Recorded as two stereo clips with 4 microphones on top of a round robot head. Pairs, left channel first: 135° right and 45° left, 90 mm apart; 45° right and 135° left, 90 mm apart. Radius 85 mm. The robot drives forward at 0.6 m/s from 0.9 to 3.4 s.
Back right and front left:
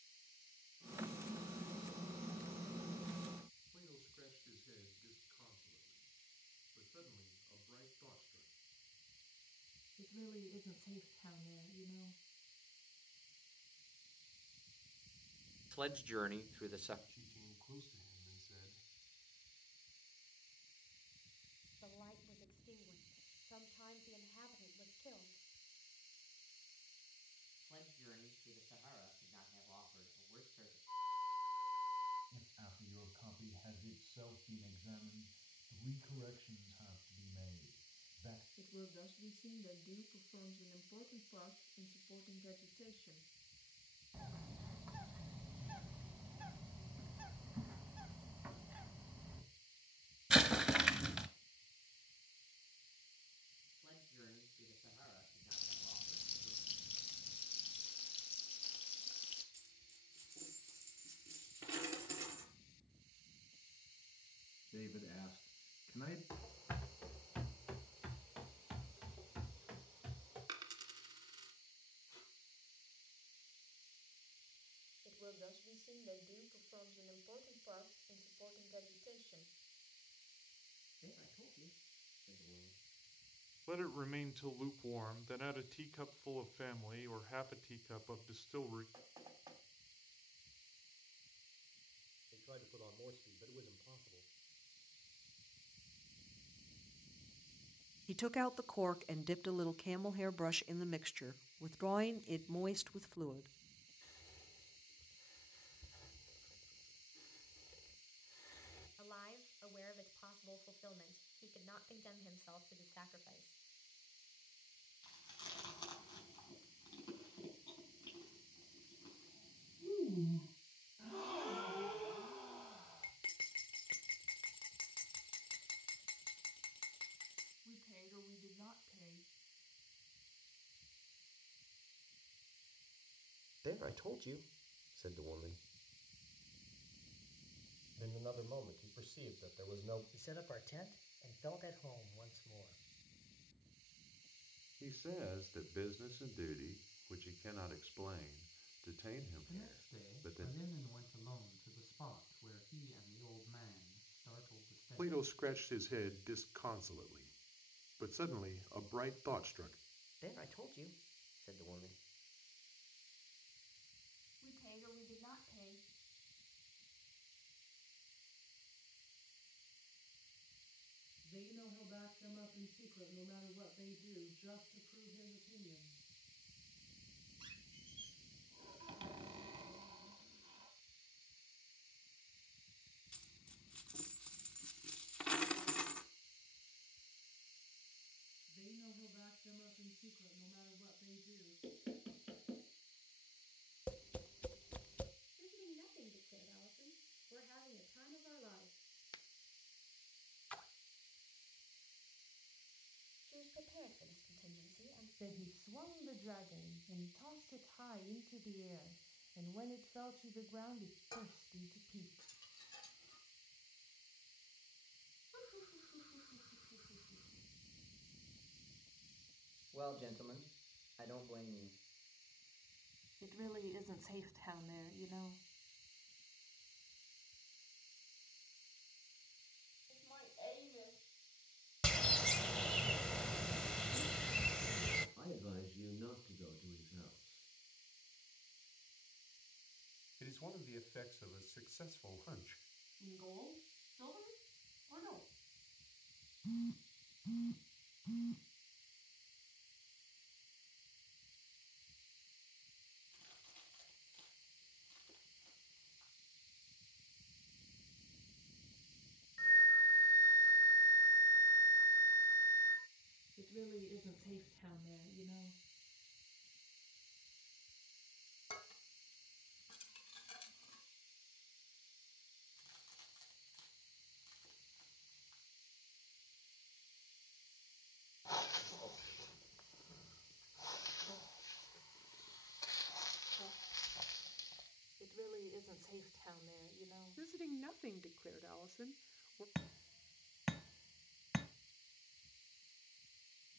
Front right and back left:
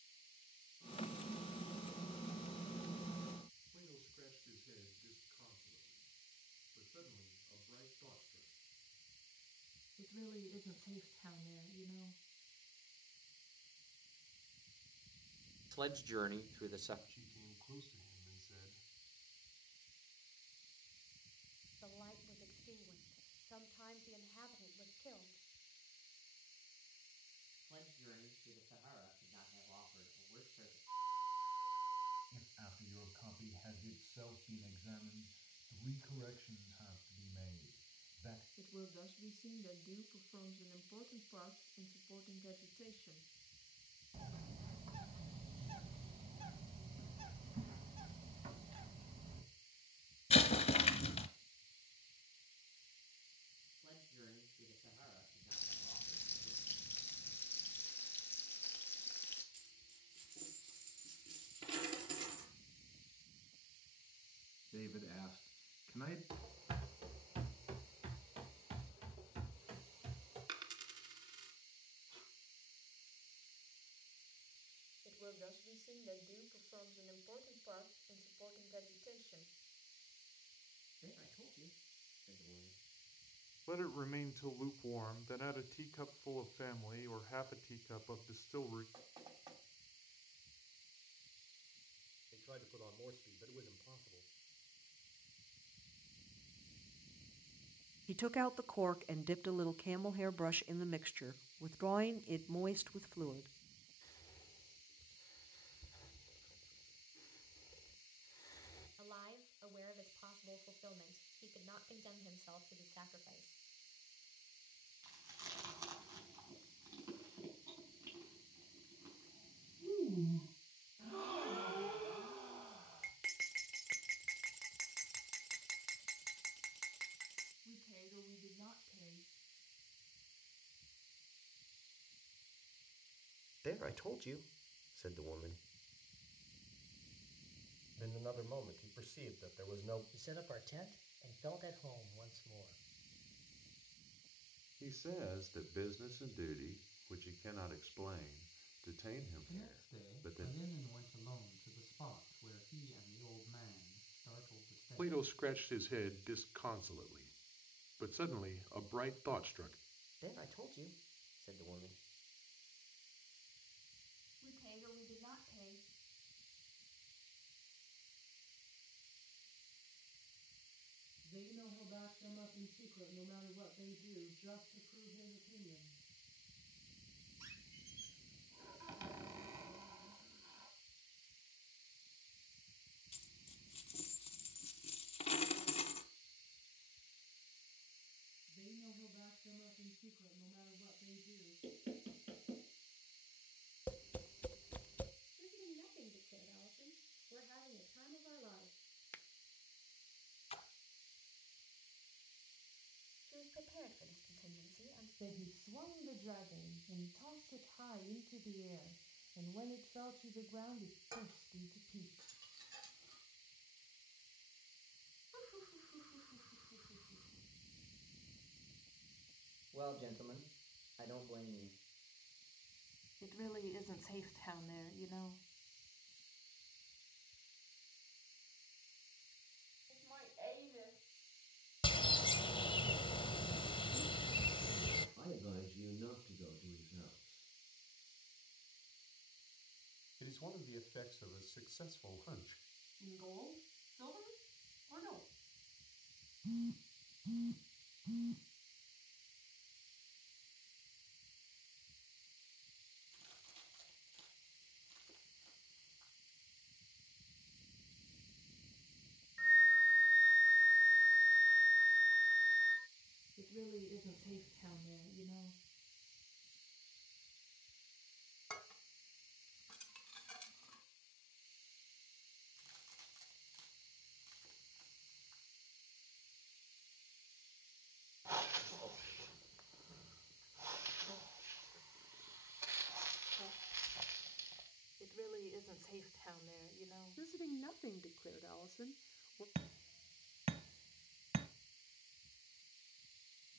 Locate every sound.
3.7 s a man speaking: 125° left, 6.5 m
10.0 s a woman speaking: 165° right, 7 m
15.7 s a man speaking: 120° left, 1.2 m
17.1 s a man speaking: 95° left, 3 m
21.8 s a woman speaking: 115° right, 2.5 m
27.6 s a man speaking: 145° left, 4 m
30.9 s a flute: 170° right, 7.5 m
32.3 s a man speaking: 80° left, 3 m
38.6 s a woman speaking: 135° right, 4.5 m
44.1 s a bird: 120° left, 1.6 m
50.3 s an explosion: 40° right, 1.0 m
53.8 s a man speaking: 150° left, 6.5 m
55.5 s frying: 110° right, 1.6 m
59.5 s a dropped coin: 105° left, 5 m
64.7 s a man speaking: 135° right, 4 m
66.3 s running footsteps: 165° left, 2.5 m; by 70.4 s 125° left, 7 m
70.5 s a dropped coin: 90° left, 2.5 m
72.1 s tape being pulled: 170° left, 7 m
75.0 s a woman speaking: 85° left, 2.5 m
81.0 s a man speaking: 165° right, 7 m
83.7 s a man speaking: 35° right, 1.1 m
88.9 s knocking: 95° left, 3.5 m
92.3 s a man speaking: 80° left, 1.6 m
98.1 s a woman speaking: 125° left, 0.7 m
104.0 s whispering: 90° right, 2.0 m
109.0 s a woman speaking: 155° left, 2 m
115.0 s chewing: 175° right, 5.5 m
121.0 s a gasp: 135° left, 9.5 m
123.0 s cutlery clinking: 140° right, 0.9 m
127.7 s a woman speaking: 125° left, 3.5 m
133.6 s a man speaking: 45° left, 1.1 m
138.0 s a man speaking: 75° left, 1.9 m
140.1 s a man speaking: 170° left, 2 m
144.8 s a man speaking: 100° left, 1.6 m
149.5 s a man speaking: 85° right, 3.5 m
155.0 s a man speaking: 80° left, 1.4 m
160.2 s a man speaking: 155° left, 2 m
164.4 s a woman speaking: 165° left, 4.5 m
171.2 s a woman speaking: 155° left, 7 m
177.4 s a squeak: 80° left, 3.5 m
183.1 s a dropped coin: 55° right, 0.8 m
188.5 s a woman speaking: 130° left, 9.5 m
191.6 s knocking: 135° left, 5 m
193.9 s tapping: 85° right, 0.8 m
195.4 s a woman speaking: 130° left, 9 m
199.1 s a finger snap: 110° right, 1.0 m
200.5 s a splash: 55° right, 0.8 m
203.3 s a woman speaking: 80° left, 2.5 m
205.2 s a woman speaking: 125° left, 2.5 m
211.1 s dishes clattering: straight behind, 6 m
215.3 s laughter: 140° right, 6 m
219.7 s a man speaking: 125° left, 2.5 m
223.2 s a woman speaking: 5° left, 1.4 m
229.9 s laughter: 170° right, 2.5 m
231.8 s a bird: 55° right, 1.2 m
235.2 s a man speaking: 130° left, 6.5 m
240.2 s a man speaking: 80° right, 2 m
243.0 s a woman speaking: 85° left, 5 m
246.4 s a phone buzzing: 155° left, 1.5 m
253.1 s a crack: 150° left, 7 m
259.4 s a flute: 120° right, 0.6 m
263.4 s a woman speaking: 140° left, 8.5 m
268.5 s dishes clattering: 125° right, 3 m
272.6 s a crack: 175° right, 5 m
278.2 s breathing: 175° right, 1.9 m
285.0 s a woman speaking: 80° left, 1.9 m
287.2 s a woman speaking: 40° right, 0.9 m
289.6 s hammering: 140° left, 1.2 m